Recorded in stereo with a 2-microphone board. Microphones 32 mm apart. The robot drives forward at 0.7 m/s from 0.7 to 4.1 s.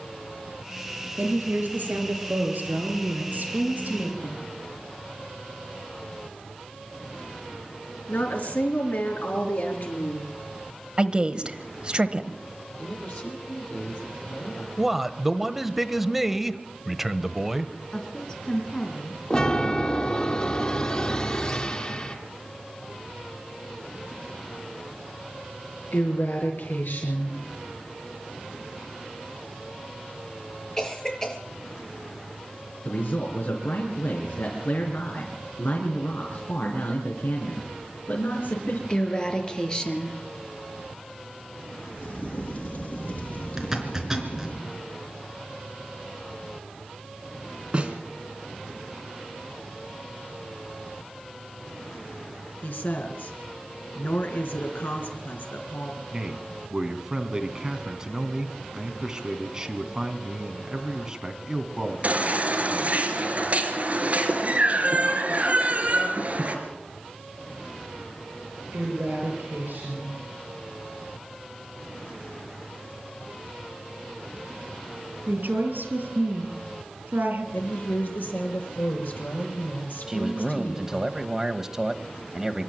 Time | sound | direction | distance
1.2 | a woman speaking | 75° right (ahead or behind) | 4.5 m
8.1 | a woman speaking | 65° left (ahead or behind) | 5 m
11.0 | a woman speaking | 30° right (ahead or behind) | 1.2 m
12.8 | a man speaking | 40° left (ahead or behind) | 8 m
14.8 | a man speaking | 5° right (ahead or behind) | 0.9 m
17.9 | a woman speaking | 20° left (ahead or behind) | 3 m
19.3 | a chime | 30° left (ahead or behind) | 1.6 m
25.9 | a woman speaking | 75° left (ahead or behind) | 5.5 m
30.8 | a cough | 15° left (ahead or behind) | 5 m
32.8 | a man speaking | 70° left (ahead or behind) | 4.5 m
38.9 | a woman speaking | 25° left (ahead or behind) | 3.5 m
41.9 | a crack | 70° left (ahead or behind) | 5 m
43.6 | a zipper | 15° right (ahead or behind) | 4 m
47.7 | a snare drum | 35° right (ahead or behind) | 3.5 m
52.6 | a woman speaking | 70° left (ahead or behind) | 4 m
56.1 | a man speaking | 20° right (ahead or behind) | 2.5 m
62.0 | a baby crying | 45° right (ahead or behind) | 3.5 m
68.7 | a woman speaking | 70° right (ahead or behind) | 6 m
75.3 | a woman speaking | 75° right (ahead or behind) | 5.5 m
77.5 | a woman speaking | 80° left | 6.5 m
80.1 | a man speaking | 15° right (ahead or behind) | 1.0 m